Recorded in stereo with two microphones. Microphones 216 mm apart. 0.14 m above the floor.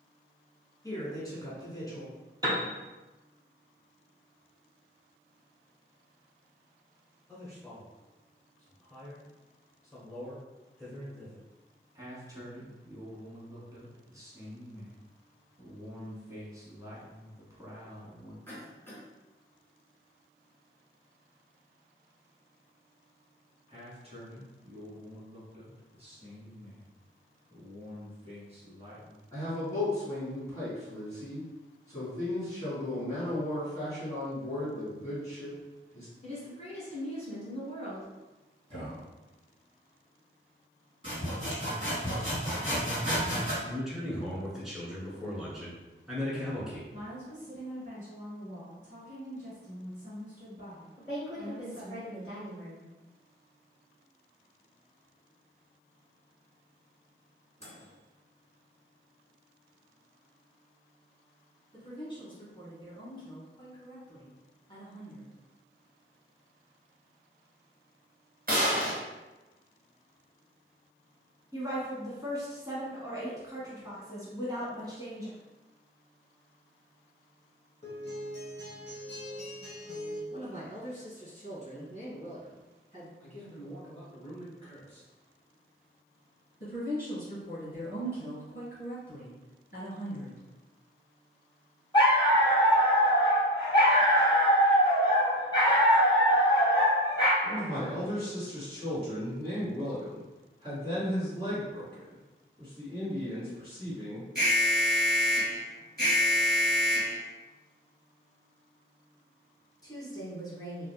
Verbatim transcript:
Here they took up the vigil. Others followed, some higher, some lower, thither and thither. After the old woman looked up at the standing man, the worn face lightened with the proud wonder. After the old woman looked up at the standing man, the worn face lightened. I have a boatswain who pipes for the sea, so things shall go man o' war fashion on board the good ship. Is it is the greatest amusement in the world. Yeah. Returning home with the children before luncheon, I met a cavalcade. Miles was sitting on a bench along the wall, talking and jesting with some who stood by. The banquet had been spread in the dining room. The provincials reported their own killed quite correctly, at a hundred. He rifled the first seven or eight cartridge boxes without much danger. One of my elder sister's children, named William, had... I get him to walk about the room and curse. The provincials reported their own killed quite correctly, at a hundred. One of my elder sister's children, named William, had then his leg broken, which the Indians, perceiving, Tuesday was rainy.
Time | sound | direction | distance
0.8 | a man speaking | 15° left (ahead or behind) | 1.1 m
2.4 | a piano | 20° right (ahead or behind) | 1.2 m
7.3 | a man speaking | 5° right (ahead or behind) | 1.3 m
11.9 | a man speaking | 15° right (ahead or behind) | 1.1 m
18.5 | a cough | 10° left (ahead or behind) | 1.7 m
23.7 | a man speaking | 30° right (ahead or behind) | 1.2 m
29.3 | a man speaking | 15° left (ahead or behind) | 1.6 m
36.2 | a woman speaking | 30° left (ahead or behind) | 1.3 m
38.7 | a man speaking | 10° left (ahead or behind) | 1.6 m
41.0 | sawing | 30° right (ahead or behind) | 2.0 m
43.6 | a man speaking | 5° right (ahead or behind) | 1.2 m
46.9 | a woman speaking | 35° right (ahead or behind) | 1.7 m
51.0 | a woman speaking | centre (ahead or behind) | 1.9 m
57.6 | a microwave | 30° left (ahead or behind) | 0.9 m
61.7 | a woman speaking | 25° left (ahead or behind) | 1.1 m
68.5 | a gunshot | 50° right (ahead or behind) | 1.2 m
71.5 | a woman speaking | 15° right (ahead or behind) | 1.1 m
77.8 | a guitar | 55° left (ahead or behind) | 1.5 m
80.3 | a man speaking | 35° left (ahead or behind) | 1.9 m
83.2 | a man speaking | 5° left (ahead or behind) | 1.7 m
86.6 | a woman speaking | 45° left (ahead or behind) | 1.9 m
91.9 | a dog barking | 20° left (ahead or behind) | 1.1 m
97.4 | a man speaking | 25° right (ahead or behind) | 1.9 m
104.3 | an alarm | 45° right (ahead or behind) | 1.9 m
109.8 | a woman speaking | 20° left (ahead or behind) | 1.2 m